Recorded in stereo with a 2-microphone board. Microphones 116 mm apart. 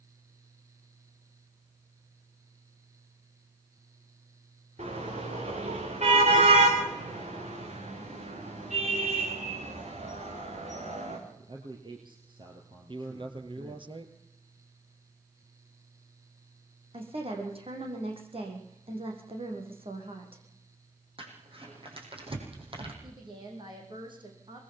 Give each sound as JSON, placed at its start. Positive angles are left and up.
{"t": 4.8, "sound": "a car horn", "side_deg": -75, "distance_m": 7.5}
{"t": 11.4, "sound": "a man speaking", "side_deg": -45, "distance_m": 3.0}
{"t": 12.9, "sound": "a man speaking", "side_deg": -45, "distance_m": 2.5}
{"t": 16.9, "sound": "a woman speaking", "side_deg": -55, "distance_m": 6.5}
{"t": 21.2, "sound": "crumpling", "side_deg": -55, "distance_m": 6.0}
{"t": 23.0, "sound": "a woman speaking", "side_deg": -45, "distance_m": 7.0}